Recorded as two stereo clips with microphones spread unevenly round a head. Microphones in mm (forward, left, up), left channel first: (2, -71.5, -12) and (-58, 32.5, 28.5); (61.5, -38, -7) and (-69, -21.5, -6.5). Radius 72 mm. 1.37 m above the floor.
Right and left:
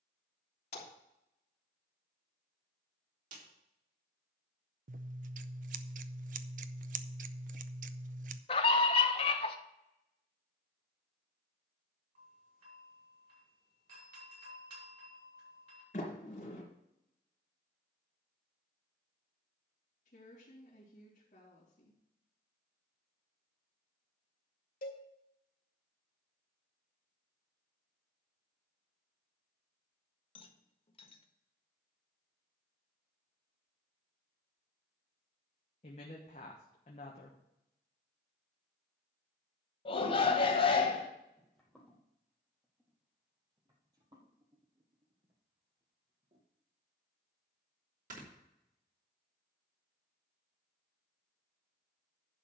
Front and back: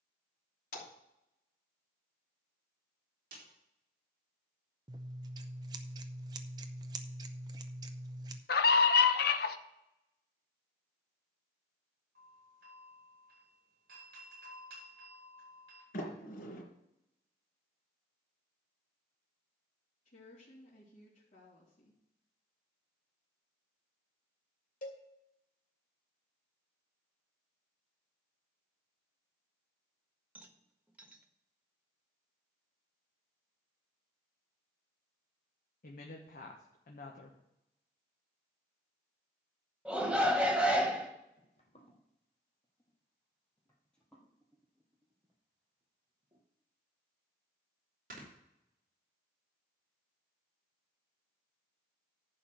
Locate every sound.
0.7 s a splash: 15° right, 3 m
3.3 s a snare drum: 140° left, 4 m
4.9 s scissors: 110° left, 0.6 m
8.5 s a scream: 5° right, 0.9 m
12.2 s a doorbell: 135° left, 6 m
15.9 s a sliding door: 15° right, 3.5 m
20.1 s a woman speaking: 30° right, 3 m
24.8 s a cowbell: 20° right, 2 m
30.4 s a rattle: 105° right, 1.3 m
35.8 s a woman speaking: 20° right, 1.2 m
39.9 s a shout: 95° right, 1.5 m
41.4 s footsteps: 35° left, 3 m; by 46.5 s 120° left, 3 m
48.1 s snoring: 135° left, 3 m